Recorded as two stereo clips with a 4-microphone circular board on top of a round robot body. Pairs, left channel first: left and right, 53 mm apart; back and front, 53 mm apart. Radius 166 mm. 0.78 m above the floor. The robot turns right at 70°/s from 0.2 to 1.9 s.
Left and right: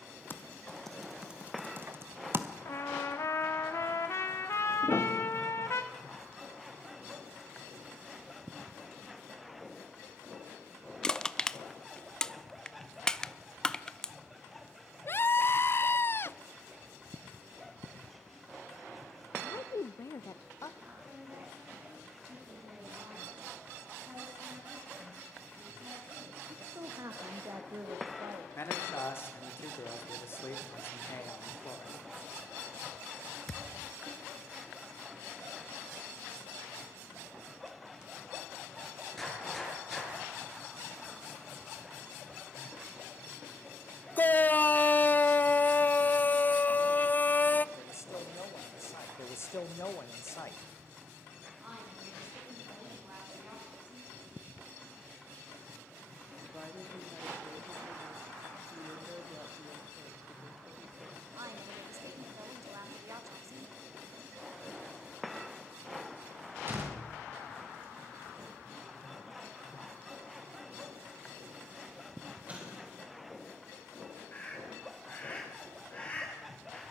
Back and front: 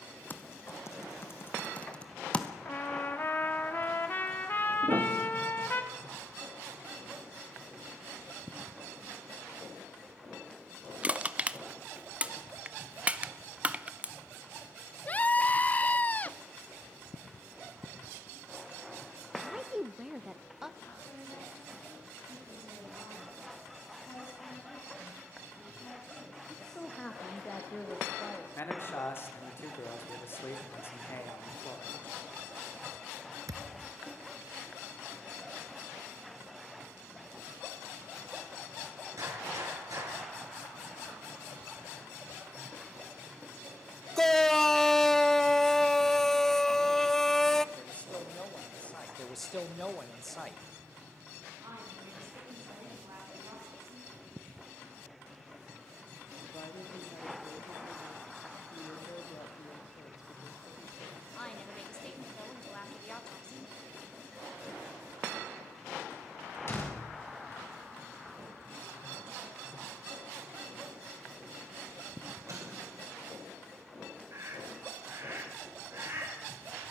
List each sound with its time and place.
0.3 s typing on a keyboard: 130° left, 1.6 m; by 2.5 s 115° right, 1.6 m
2.6 s a trumpet: 125° left, 1.8 m
4.8 s a piano: 35° left, 1.6 m
11.0 s crushing: 30° left, 1.0 m
15.1 s a scream: 125° left, 0.7 m
19.4 s a woman speaking: 80° left, 0.6 m
20.8 s a woman speaking: 145° right, 9.5 m
26.5 s a woman speaking: 105° right, 1.9 m
28.6 s a man speaking: 135° left, 2.5 m
33.5 s a thud: 10° left, 0.5 m
39.2 s a gunshot: 5° left, 6 m
44.2 s a shout: 100° left, 0.8 m
47.8 s a man speaking: 115° left, 2 m
49.2 s a man speaking: 95° left, 1.1 m
51.6 s a woman speaking: 20° right, 9 m
56.4 s a woman speaking: 175° left, 1.9 m
61.3 s a woman speaking: 105° right, 2.5 m
66.7 s a door slam: 140° right, 6 m
72.5 s an explosion: 25° right, 5 m
74.3 s a scream: 35° left, 6.5 m